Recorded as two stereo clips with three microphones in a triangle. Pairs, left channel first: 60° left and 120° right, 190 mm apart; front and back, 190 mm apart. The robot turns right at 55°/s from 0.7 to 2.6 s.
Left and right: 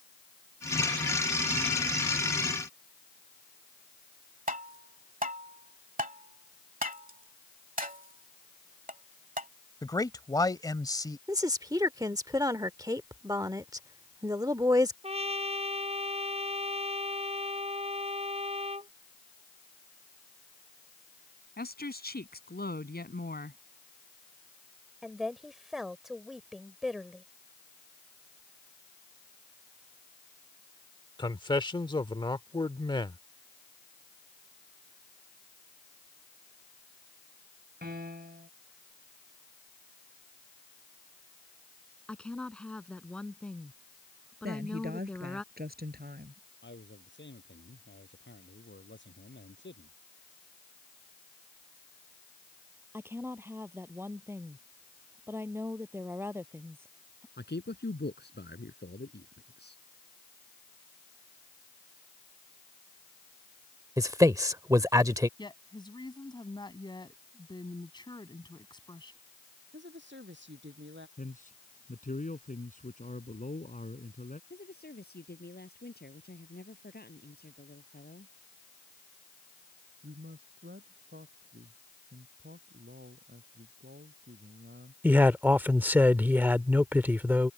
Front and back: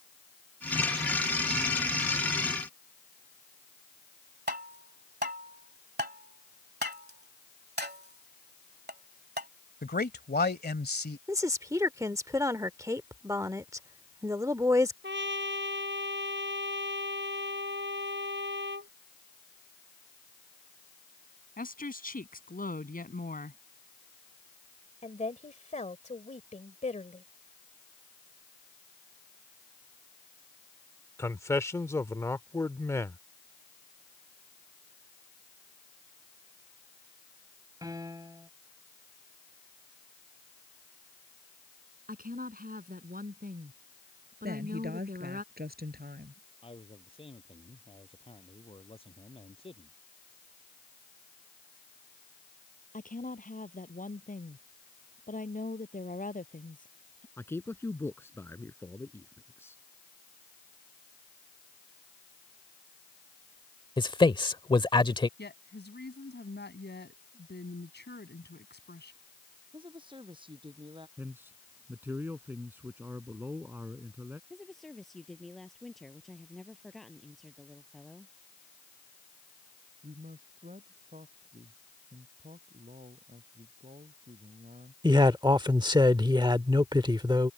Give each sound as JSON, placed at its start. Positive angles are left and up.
{"t": 4.5, "sound": "tapping", "azimuth_deg": -155}
{"t": 9.8, "sound": "a man speaking", "azimuth_deg": -5}
{"t": 11.3, "sound": "a woman speaking", "azimuth_deg": -145}
{"t": 15.0, "sound": "a trumpet", "azimuth_deg": -175}
{"t": 21.6, "sound": "a woman speaking", "azimuth_deg": 35}
{"t": 25.0, "sound": "a woman speaking", "azimuth_deg": -30}
{"t": 31.2, "sound": "a man speaking", "azimuth_deg": 55}
{"t": 37.8, "sound": "a piano", "azimuth_deg": -115}
{"t": 42.1, "sound": "a woman speaking", "azimuth_deg": 145}
{"t": 44.4, "sound": "a woman speaking", "azimuth_deg": -150}
{"t": 46.6, "sound": "a man speaking", "azimuth_deg": 60}
{"t": 52.9, "sound": "a woman speaking", "azimuth_deg": -40}
{"t": 57.4, "sound": "a man speaking", "azimuth_deg": 75}
{"t": 64.0, "sound": "a man speaking", "azimuth_deg": -55}
{"t": 65.4, "sound": "a woman speaking", "azimuth_deg": -5}
{"t": 69.7, "sound": "a woman speaking", "azimuth_deg": -115}
{"t": 71.2, "sound": "a man speaking", "azimuth_deg": 100}
{"t": 74.5, "sound": "a woman speaking", "azimuth_deg": 90}
{"t": 80.0, "sound": "a man speaking", "azimuth_deg": -135}
{"t": 85.0, "sound": "a man speaking", "azimuth_deg": 175}